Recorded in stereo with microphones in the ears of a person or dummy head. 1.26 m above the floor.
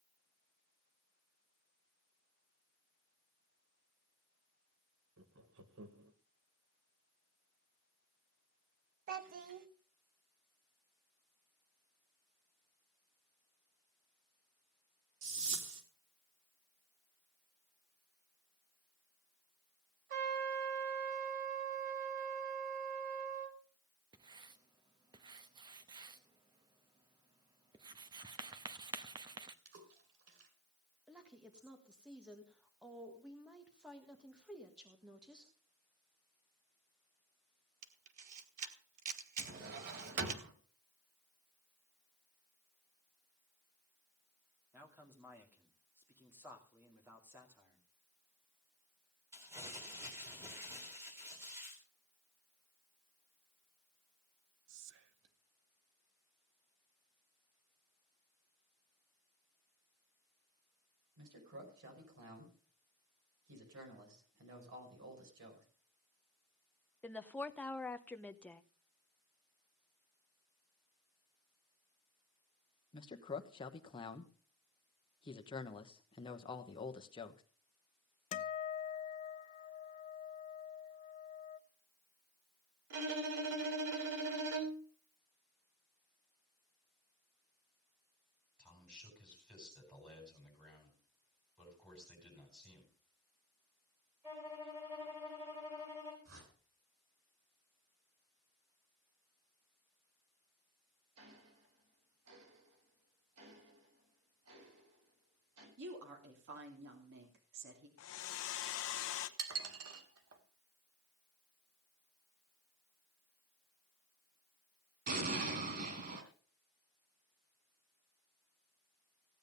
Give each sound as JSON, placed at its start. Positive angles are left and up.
{"t": 5.2, "sound": "laughter", "side_deg": -65, "distance_m": 1.3}
{"t": 9.1, "sound": "a child speaking", "side_deg": -50, "distance_m": 1.1}
{"t": 15.2, "sound": "a whoosh", "side_deg": -70, "distance_m": 3.0}
{"t": 20.1, "sound": "a trumpet", "side_deg": -45, "distance_m": 1.8}
{"t": 24.1, "sound": "writing", "side_deg": -25, "distance_m": 0.9}
{"t": 29.6, "sound": "a splash", "side_deg": -65, "distance_m": 4.0}
{"t": 31.1, "sound": "a woman speaking", "side_deg": -5, "distance_m": 1.6}
{"t": 37.8, "sound": "a camera shutter", "side_deg": -40, "distance_m": 1.6}
{"t": 39.4, "sound": "a drawer", "side_deg": -60, "distance_m": 1.9}
{"t": 44.7, "sound": "a man speaking", "side_deg": -15, "distance_m": 2.5}
{"t": 49.3, "sound": "crumpling", "side_deg": -15, "distance_m": 3.5}
{"t": 54.7, "sound": "whispering", "side_deg": -70, "distance_m": 1.1}
{"t": 61.2, "sound": "a man speaking", "side_deg": -65, "distance_m": 5.5}
{"t": 67.0, "sound": "a woman speaking", "side_deg": 10, "distance_m": 0.9}
{"t": 72.9, "sound": "a man speaking", "side_deg": 30, "distance_m": 1.3}
{"t": 78.3, "sound": "a guitar", "side_deg": 40, "distance_m": 0.6}
{"t": 82.9, "sound": "a violin", "side_deg": -65, "distance_m": 3.0}
{"t": 88.6, "sound": "a man speaking", "side_deg": -5, "distance_m": 7.5}
{"t": 94.2, "sound": "a violin", "side_deg": -10, "distance_m": 5.5}
{"t": 96.2, "sound": "a whoosh", "side_deg": -80, "distance_m": 10.0}
{"t": 101.2, "sound": "ticking", "side_deg": -90, "distance_m": 5.0}
{"t": 105.8, "sound": "a woman speaking", "side_deg": -65, "distance_m": 3.0}
{"t": 108.0, "sound": "a hair dryer", "side_deg": 75, "distance_m": 1.0}
{"t": 109.4, "sound": "dishes clattering", "side_deg": -80, "distance_m": 2.5}
{"t": 115.1, "sound": "an explosion", "side_deg": -50, "distance_m": 3.0}